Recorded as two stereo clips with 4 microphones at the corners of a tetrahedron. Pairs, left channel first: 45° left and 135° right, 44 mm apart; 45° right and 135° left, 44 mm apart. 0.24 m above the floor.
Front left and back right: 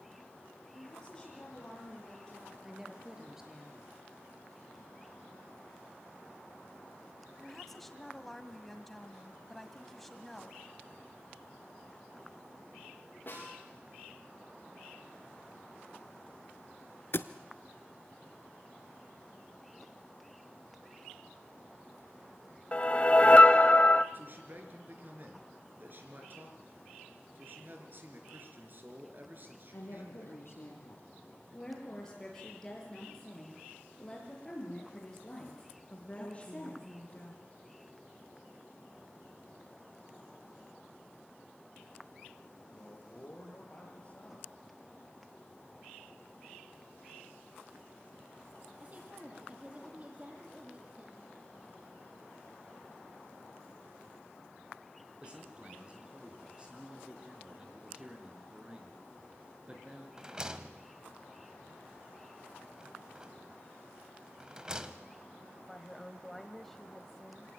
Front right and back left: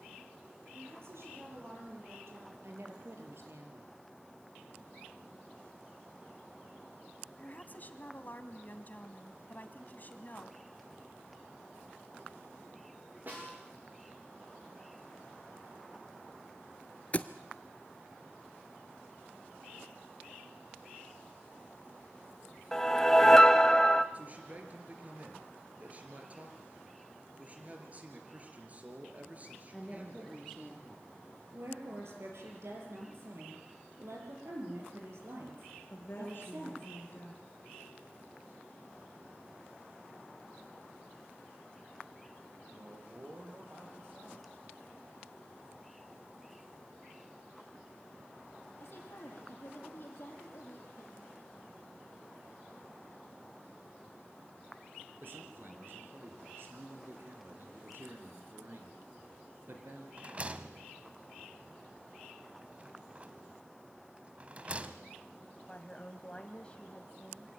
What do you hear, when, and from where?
0.7 s a woman speaking: 120° left, 7 m
2.6 s a woman speaking: 150° left, 4.5 m
7.4 s a woman speaking: 35° right, 1.7 m
13.3 s a snare drum: 90° left, 8 m
17.1 s a thud: 10° left, 0.7 m
22.7 s a whoosh: 20° left, 0.6 m
24.1 s a man speaking: 170° right, 3.5 m
29.7 s a woman speaking: 55° left, 4 m
31.5 s a woman speaking: 125° left, 6 m
35.9 s a woman speaking: 15° right, 3 m
42.7 s a man speaking: 105° left, 5 m
48.8 s a woman speaking: 80° right, 6.5 m
55.2 s a man speaking: 165° left, 4.5 m
60.2 s a rattle: 170° left, 0.9 m
65.7 s a woman speaking: 35° right, 1.0 m